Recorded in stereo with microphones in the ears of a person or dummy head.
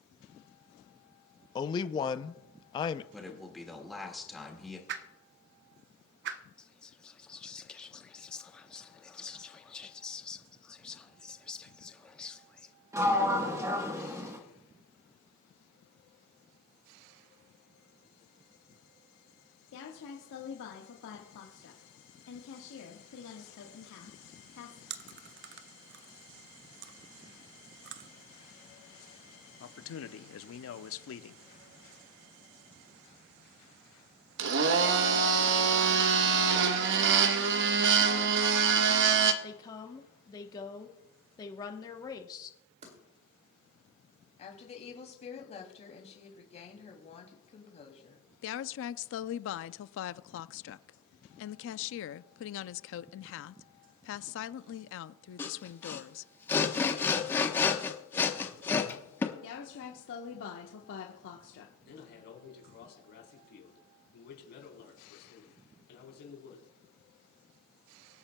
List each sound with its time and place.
1.6 s a man speaking: 25° left (ahead or behind), 0.5 m
3.1 s a man speaking: centre (ahead or behind), 2.0 m
4.9 s a whoosh: 60° right (ahead or behind), 0.8 m
6.6 s whispering: 10° left (ahead or behind), 0.6 m
12.9 s a sliding door: 15° right (ahead or behind), 1.2 m
19.7 s a woman speaking: 70° left (ahead or behind), 1.5 m
24.9 s chewing: 55° right (ahead or behind), 0.7 m
29.6 s a man speaking: 65° left (ahead or behind), 0.7 m
34.4 s a blender: 60° right (ahead or behind), 0.9 m
39.4 s a woman speaking: 20° left (ahead or behind), 1.1 m
42.8 s typing on a keyboard: 35° right (ahead or behind), 2 m
44.4 s a woman speaking: 35° left (ahead or behind), 2.5 m
48.4 s a woman speaking: 65° left (ahead or behind), 0.5 m
55.4 s sawing: 15° left (ahead or behind), 1.0 m
59.4 s a woman speaking: 65° left (ahead or behind), 1.2 m
61.9 s a man speaking: 60° left (ahead or behind), 4 m